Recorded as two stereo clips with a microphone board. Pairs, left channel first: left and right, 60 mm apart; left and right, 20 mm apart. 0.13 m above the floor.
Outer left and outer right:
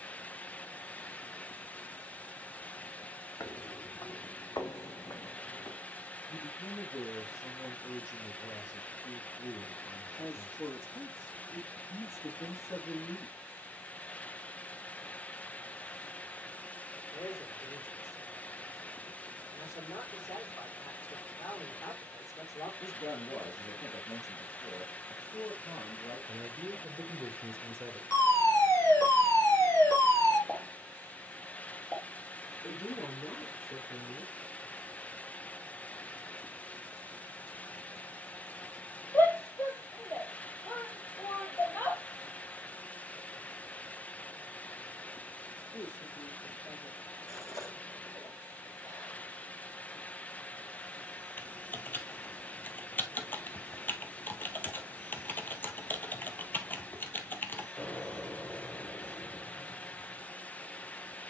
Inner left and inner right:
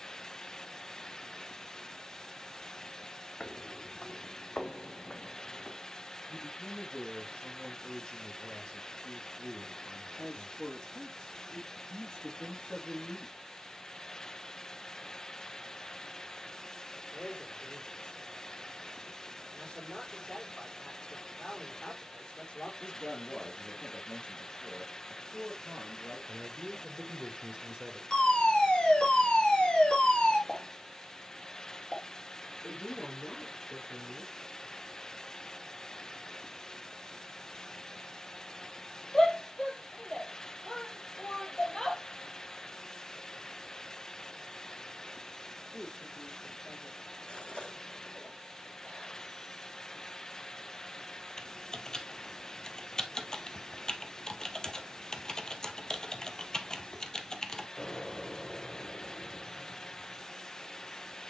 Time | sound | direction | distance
3.4 | footsteps | 75° left (ahead or behind) | 1.9 m
6.3 | a man speaking | 50° left (ahead or behind) | 3 m
10.2 | a man speaking | 50° left (ahead or behind) | 3 m
17.1 | a man speaking | 65° left (ahead or behind) | 6 m
22.8 | a man speaking | 65° left (ahead or behind) | 3 m
26.3 | a man speaking | 45° right (ahead or behind) | 2 m
28.1 | a fire alarm | 55° left (ahead or behind) | 4 m
30.5 | a pop | centre (ahead or behind) | 3.5 m
32.6 | a woman speaking | 55° left (ahead or behind) | 4.5 m
39.1 | a shout | 35° left (ahead or behind) | 3 m
45.7 | a woman speaking | 55° left (ahead or behind) | 5 m
47.3 | a gasp | 70° left (ahead or behind) | 7.5 m
51.4 | typing on a keyboard | 35° left (ahead or behind) | 1.2 m
57.8 | an explosion | 25° left (ahead or behind) | 4.5 m